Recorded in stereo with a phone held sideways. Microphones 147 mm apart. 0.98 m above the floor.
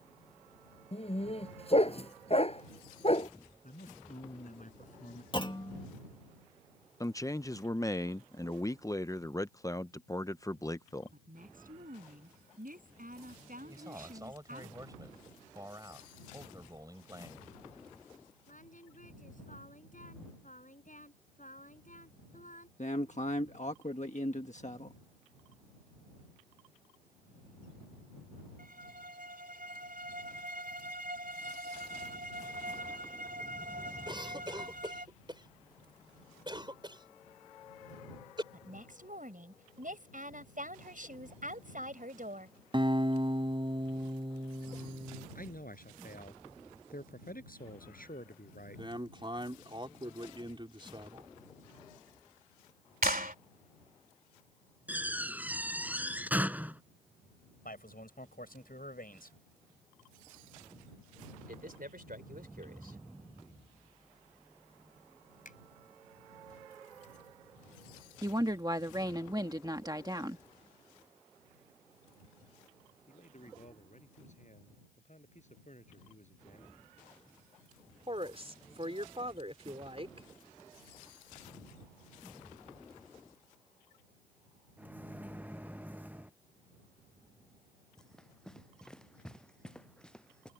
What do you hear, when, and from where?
0.9 s a dog barking: 45° left (ahead or behind)
3.6 s a man speaking: 60° left (ahead or behind)
5.3 s a clunk: 35° left (ahead or behind)
7.0 s a man speaking: 20° left (ahead or behind)
11.1 s a woman speaking: 75° right (ahead or behind)
13.7 s a man speaking: 25° right (ahead or behind)
18.5 s singing: 65° left (ahead or behind)
22.8 s a man speaking: 55° left (ahead or behind)
28.6 s a violin: 75° right (ahead or behind)
34.1 s a cough: 30° right (ahead or behind)
38.5 s a woman speaking: 65° right (ahead or behind)
42.7 s a guitar: 35° right (ahead or behind)
45.4 s a man speaking: 80° left
48.8 s a man speaking: 35° right (ahead or behind)
53.0 s a clap: 85° right
54.9 s a door slam: 10° right (ahead or behind)
57.6 s a man speaking: 85° left
61.5 s a man speaking: 85° right
65.5 s a finger snap: 65° left (ahead or behind)
68.2 s a woman speaking: 25° right (ahead or behind)
73.1 s a man speaking: 55° left (ahead or behind)
78.1 s a woman speaking: 40° right (ahead or behind)
84.8 s a microwave: 10° right (ahead or behind)
88.0 s running footsteps: 5° left (ahead or behind)